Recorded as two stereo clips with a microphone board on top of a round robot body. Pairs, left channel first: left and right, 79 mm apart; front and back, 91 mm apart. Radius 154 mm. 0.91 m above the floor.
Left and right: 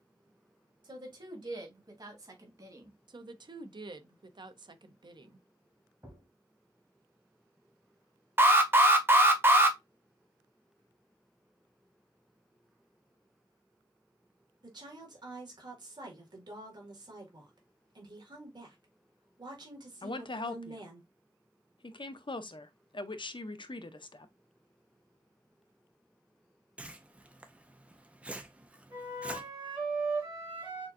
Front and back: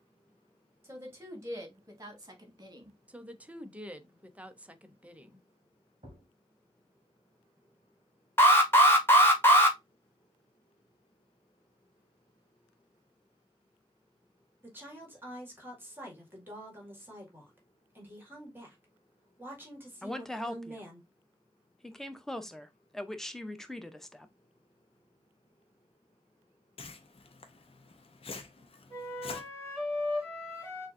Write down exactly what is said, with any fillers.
So the two did without second bidding. So the two did without second bidding. The child's eyes caught sight of the dog on the sidewalk, and he hung back, watching to see I want to help you. Man. He came closer, at which she retreated a step.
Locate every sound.
0.8 s a woman speaking: 115° right, 2.5 m; by 3.0 s 140° right, 1.7 m
3.1 s a woman speaking: 105° right, 0.7 m
6.0 s a thud: 150° right, 1.0 m
8.4 s an alarm: 50° right, 1.5 m
14.6 s a woman speaking: 110° right, 2 m
20.0 s a woman speaking: 85° left, 0.7 m
26.8 s a whoosh: 15° right, 0.6 m
28.9 s a flute: 100° right, 3.5 m